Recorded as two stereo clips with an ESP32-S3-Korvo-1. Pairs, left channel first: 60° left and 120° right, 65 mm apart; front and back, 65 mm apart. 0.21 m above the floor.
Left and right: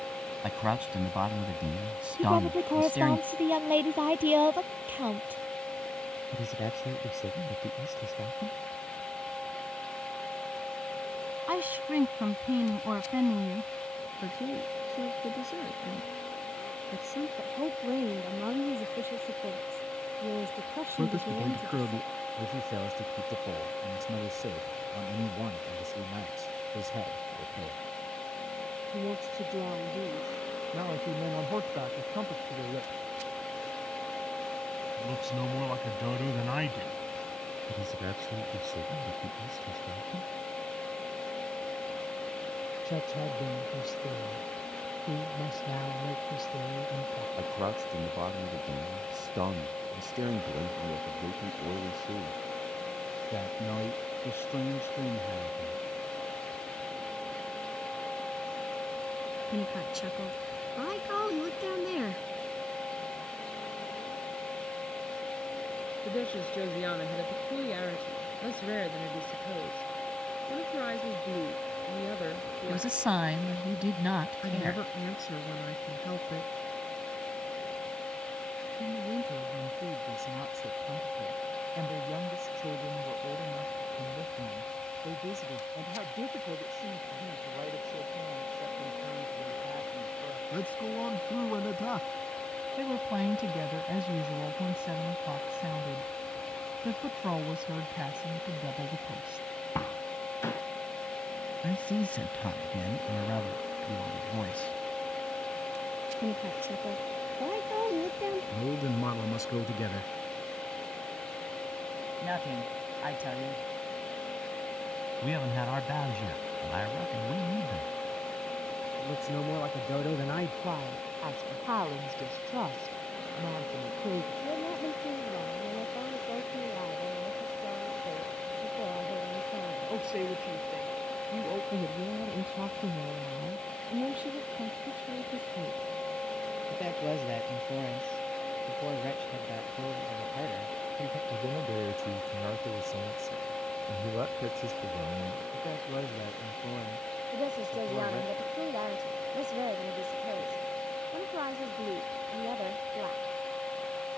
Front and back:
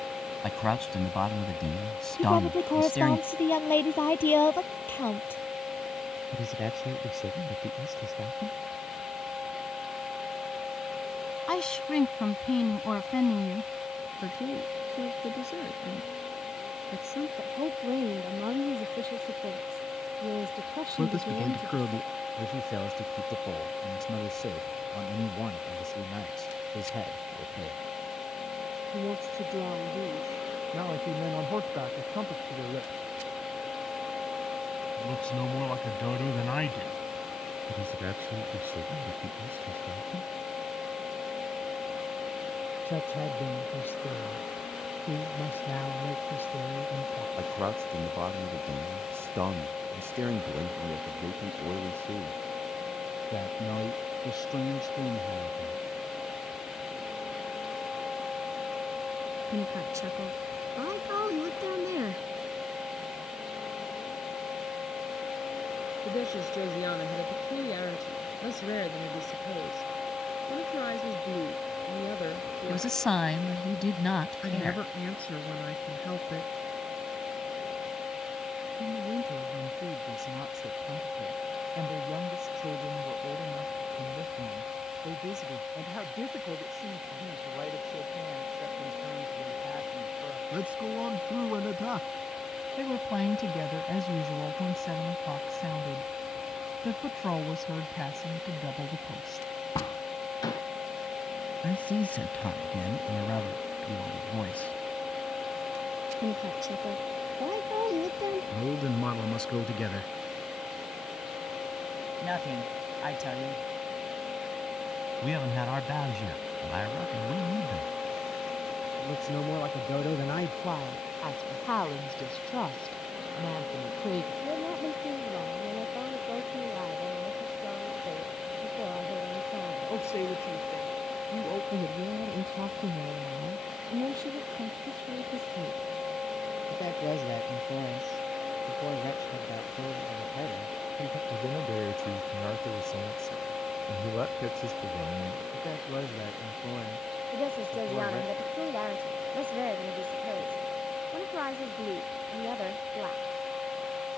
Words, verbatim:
I crouched in the bottom of the dinghy, stunned, probably corresponds to the young lady's idea of a count. But is it absolutely certain that the East has got them? I shrink from paining or offending you. But Kate served the dessert, and it sent the hope reigned among his official supporters. Whereas depression Lucas began to curl the if he fails to keep the pole and its mother safe on any one of the three nights, his head will pay. He wants to drown these. Now I see men on horseback with trumpets to their lips. It looks no more like a dodo than I do. But is it absolutely certain that the East has got them? Such had been his theory. He must now make his theory in practice. I crouched in the bottom of the dinghy, stunned, and staring blankly at the vacant oily sea. That night, a strange thing happened. Pincut chuckled. By golly, look down there. Caduceus Josiana had a peculiarity, less rare than it is supposed. One of her eyes was blue, and the other black. It was a sign that he did not care. I never answer when I can help it. In the winter, when food was not so plentiful, and their youngest children were old enough to come with them, they visited. And how difficult it seemed to be to write of Chopin except in terms of impact and trust. Let's go on through and attack. They were playing together as usual when seven o'clock sounded. The patrol was heard passing to double the post. I see, said Todd again, in a rather peculiar voice. Pincut chuckled. By golly, look down. Mold and model must go together. Nothing, I tell you. We haven't had our baths yet, and I reckon we need them. It looks no more like a dodo than I. Why, as for Howland's distrust, Anthony Quigg. You have not been seen wrong. We'll let those go to your rival unless you start a debate before I heard any further. Oh, say what you think. You open. They had read and talked to her a while, and then she had contemptuously to sleep. The fact was that in Florence, the poor wretch had got hold of a Tartar. Within a day or two, King Arthur was sown at sea, and he let pitch his pavilion. The fact was that in Florence, Caduceus Josiana had a peculiarity, less rare than it is supposed. One of her eyes was blue, and the other black.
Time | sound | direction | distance
0.4 | a man speaking | 70° right | ?
2.2 | a woman speaking | 55° right | ?
6.3 | a man speaking | 95° left | ?
11.5 | a woman speaking | 70° right | ?
14.2 | a woman speaking | 35° left | ?
17.4 | a woman speaking | 170° right | ?
21.0 | a man speaking | 75° right | ?
22.4 | a man speaking | 85° right | ?
28.9 | a woman speaking | 140° right | ?
30.7 | a man speaking | 145° right | ?
35.0 | a man speaking | 45° right | ?
37.7 | a man speaking | 125° right | ?
42.9 | a man speaking | 60° left | ?
47.4 | a man speaking | 125° right | ?
53.3 | a man speaking | 10° left | ?
59.5 | a woman speaking | 155° left | ?
66.0 | a woman speaking | 5° right | ?
72.7 | a woman speaking | 70° right | ?
74.4 | a woman speaking | 70° left | ?
78.8 | a woman speaking | 160° right | ?
85.8 | a woman speaking | 90° right | ?
90.5 | a man speaking | 120° left | ?
92.8 | a woman speaking | 80° right | ?
99.8 | a door slam | 15° left | ?
101.6 | a man speaking | 25° left | ?
106.2 | a woman speaking | 170° right | ?
108.5 | a man speaking | 75° left | ?
112.2 | a woman speaking | 115° right | ?
115.2 | a man speaking | 100° left | ?
119.0 | a man speaking | 20° left | ?
120.6 | a woman speaking | 75° right | ?
124.4 | a woman speaking | 95° left | ?
129.9 | a woman speaking | 45° right | ?
131.7 | a woman speaking | 170° left | ?
136.7 | a man speaking | 15° right | ?
141.3 | a man speaking | 80° right | ?
145.5 | a man speaking | 50° left | ?
147.3 | a woman speaking | 115° right | ?